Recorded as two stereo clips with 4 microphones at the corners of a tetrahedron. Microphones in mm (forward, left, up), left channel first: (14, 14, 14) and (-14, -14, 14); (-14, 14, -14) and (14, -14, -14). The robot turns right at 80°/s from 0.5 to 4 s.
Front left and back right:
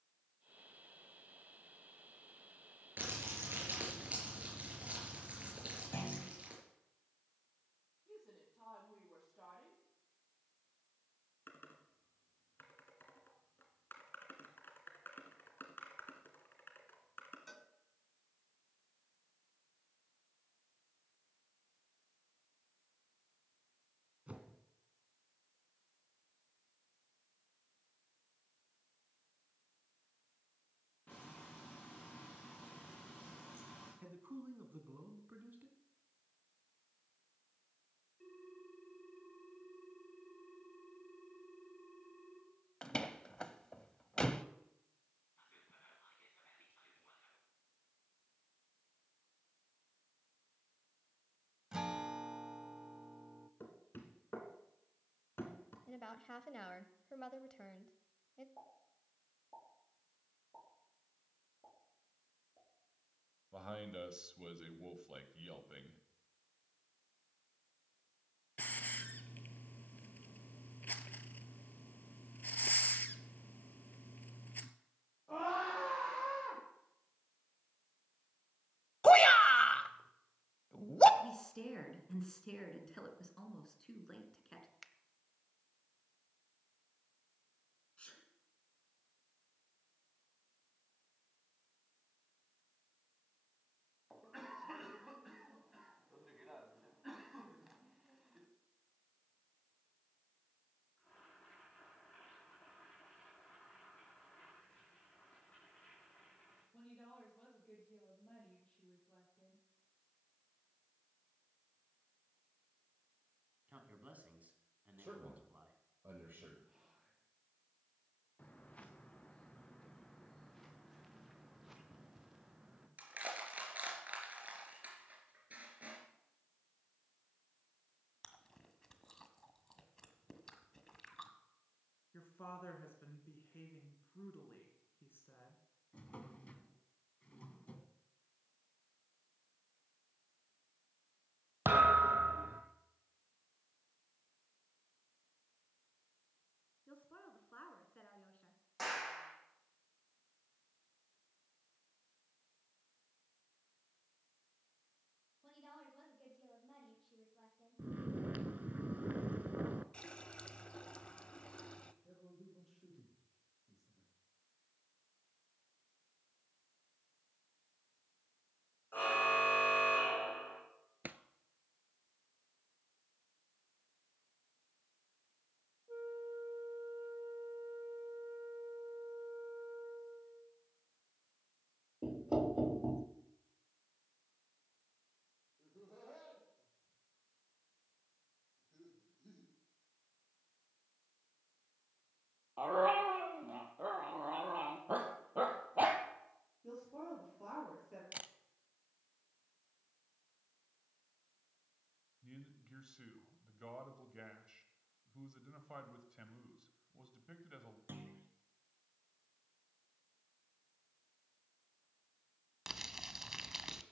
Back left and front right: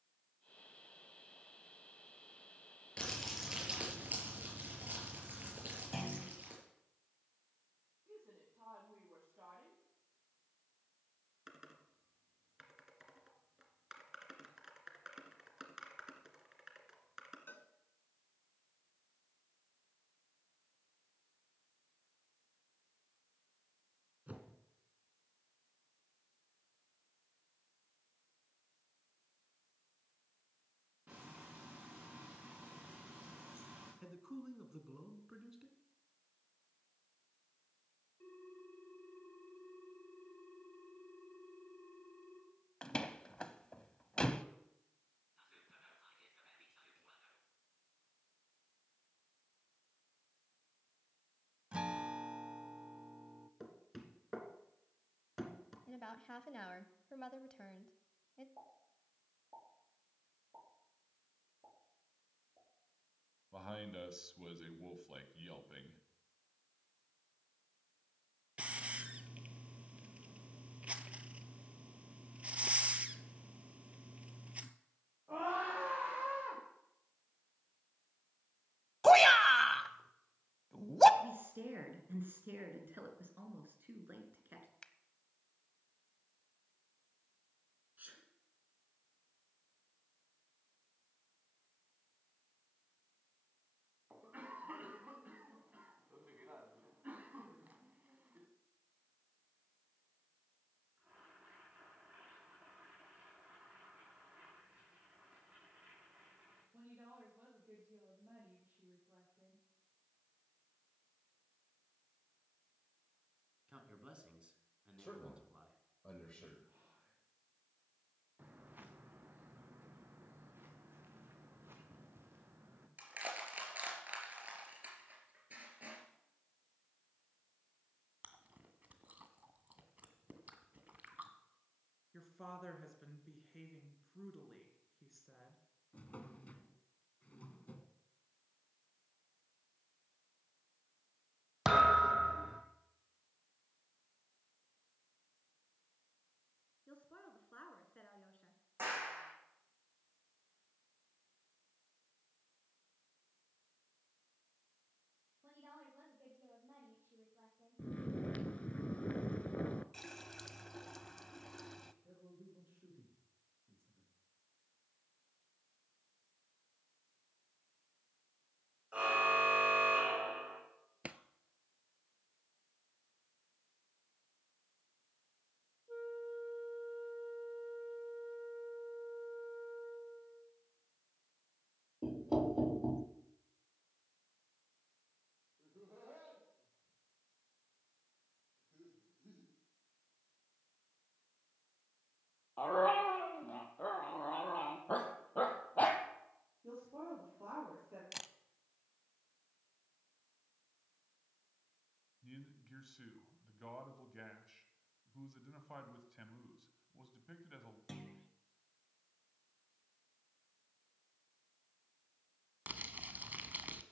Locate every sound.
3.0 s crumpling: 160° right, 5 m; by 6.6 s 80° right, 5 m
5.9 s a clunk: 45° left, 4 m
8.1 s a woman speaking: 45° right, 10 m
11.5 s typing on a keyboard: 30° left, 2 m
17.5 s a cowbell: 130° left, 1.4 m
24.3 s a whoosh: 85° right, 2.0 m
31.1 s frying: 5° right, 6.5 m
34.0 s a man speaking: 115° right, 2.5 m
38.2 s a ringtone: 115° left, 4 m
42.8 s a door slam: 95° left, 0.8 m
45.4 s whispering: 30° left, 2 m
51.7 s a guitar: 75° right, 0.6 m
53.6 s knocking: 45° left, 2.5 m
55.9 s a woman speaking: 95° left, 1.0 m
58.6 s a pop: 25° right, 10 m
63.5 s a man speaking: 95° right, 1.4 m
68.6 s a hiss: 10° left, 0.8 m
75.3 s a scream: 25° right, 9 m
79.0 s a shout: 60° left, 1.0 m
81.2 s a woman speaking: 30° right, 2.5 m
84.8 s a finger snap: 135° left, 0.8 m
88.0 s a sneeze: 10° right, 3.5 m
94.1 s a cough: 50° right, 1.8 m
101.0 s boiling: straight ahead, 10 m
106.7 s a woman speaking: 15° right, 8.5 m
113.7 s a man speaking: 100° right, 2.5 m
115.0 s a man speaking: 160° right, 6.5 m
116.7 s whispering: 55° right, 6.5 m
118.4 s footsteps: 5° right, 2 m; by 122.9 s 60° right, 3 m
123.0 s crushing: 85° right, 3 m
128.2 s chewing: 25° right, 1.5 m
132.1 s a woman speaking: 45° left, 3 m
135.9 s a drawer: 95° left, 1.3 m
141.7 s a thud: 120° right, 1.9 m
146.9 s a woman speaking: 90° left, 2.5 m
148.8 s a clap: 45° right, 9 m
155.4 s a woman speaking: 40° right, 8.5 m
157.8 s snoring: 175° right, 0.6 m
159.9 s a running tap: 65° left, 0.7 m
162.0 s a man speaking: 40° right, 8.5 m
168.9 s a car horn: 10° left, 8 m
171.0 s a pop: 95° right, 0.6 m
175.9 s a flute: 110° right, 1.8 m
182.0 s knocking: 90° right, 0.9 m
185.6 s laughter: 30° right, 9.5 m
192.6 s a dog barking: straight behind, 2.5 m
196.6 s a woman speaking: 55° right, 7 m
198.1 s a camera shutter: 120° right, 0.6 m
202.2 s a man speaking: 110° right, 1.5 m
207.9 s a clunk: 145° right, 1.5 m
212.7 s crumpling: 60° right, 1.0 m